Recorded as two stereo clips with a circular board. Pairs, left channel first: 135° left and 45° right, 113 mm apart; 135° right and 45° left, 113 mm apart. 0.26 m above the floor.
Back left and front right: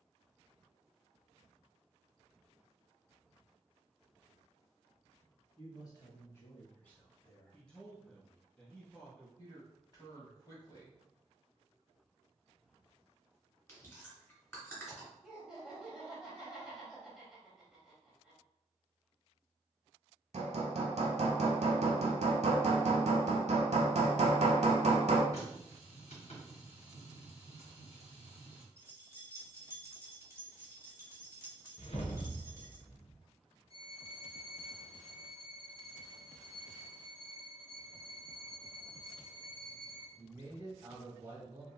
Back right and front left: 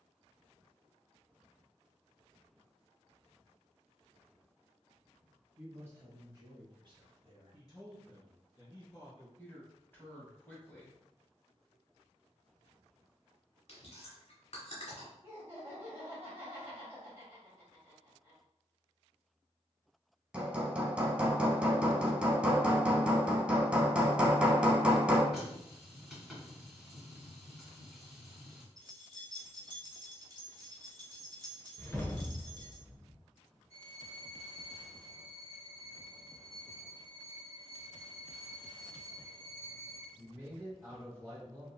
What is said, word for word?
You must have enjoyed yourself there. He told them, and he thought, though Peter turned quickly. You made it out of light look.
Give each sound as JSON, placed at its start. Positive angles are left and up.
{"t": 5.6, "sound": "a man speaking", "azimuth_deg": 115, "distance_m": 1.1}
{"t": 7.5, "sound": "a man speaking", "azimuth_deg": -150, "distance_m": 1.3}
{"t": 9.4, "sound": "a man speaking", "azimuth_deg": 160, "distance_m": 1.4}
{"t": 13.7, "sound": "chewing", "azimuth_deg": -160, "distance_m": 1.5}
{"t": 15.2, "sound": "laughter", "azimuth_deg": 35, "distance_m": 1.2}
{"t": 20.3, "sound": "hammering", "azimuth_deg": -35, "distance_m": 0.6}
{"t": 25.3, "sound": "a running tap", "azimuth_deg": 135, "distance_m": 1.8}
{"t": 28.8, "sound": "keys jangling", "azimuth_deg": 10, "distance_m": 1.0}
{"t": 31.8, "sound": "a whoosh", "azimuth_deg": 155, "distance_m": 0.5}
{"t": 33.7, "sound": "a violin", "azimuth_deg": 45, "distance_m": 1.0}
{"t": 40.2, "sound": "a man speaking", "azimuth_deg": 5, "distance_m": 1.6}